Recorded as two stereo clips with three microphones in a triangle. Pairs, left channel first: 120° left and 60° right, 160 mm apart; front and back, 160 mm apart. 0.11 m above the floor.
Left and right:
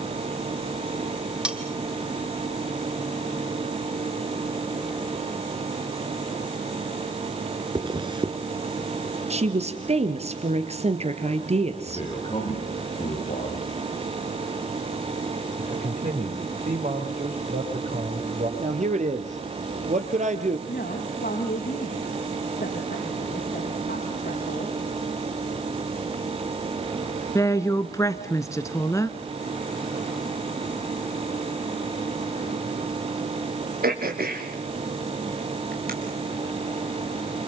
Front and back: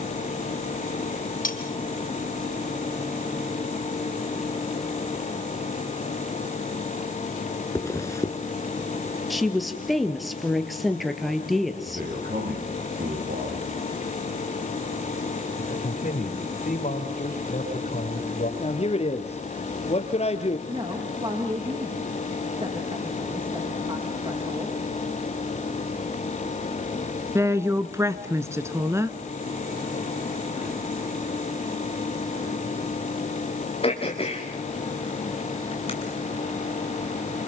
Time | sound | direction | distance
1.4 | cutlery clinking | 25° left | 3 m
7.8 | a zipper | 50° right | 1.7 m
9.3 | a woman speaking | 90° right | 2.5 m
11.8 | a man speaking | 175° left | 10 m
15.6 | a man speaking | 30° right | 8 m
18.6 | a man speaking | 35° right | 2.5 m
20.7 | a woman speaking | 125° left | 5.5 m
27.4 | a woman speaking | 145° left | 1.1 m
33.8 | throat clearing | 50° right | 4.5 m